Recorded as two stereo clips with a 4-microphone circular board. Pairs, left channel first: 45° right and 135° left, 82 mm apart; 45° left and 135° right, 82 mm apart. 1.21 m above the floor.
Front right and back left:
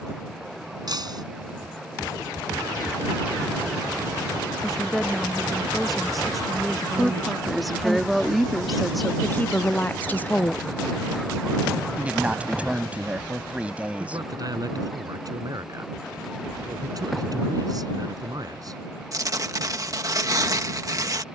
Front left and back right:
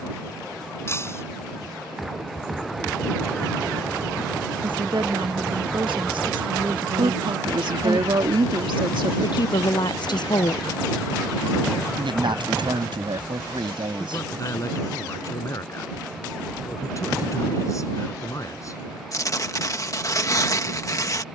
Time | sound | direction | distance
0.9 | breaking glass | 100° left | ?
4.6 | a woman speaking | 135° right | ?
7.0 | a woman speaking | 135° right | ?
9.2 | a woman speaking | 25° left | ?
12.0 | a man speaking | 150° right | ?
14.0 | a man speaking | 95° left | ?
19.1 | tearing paper | 90° left | ?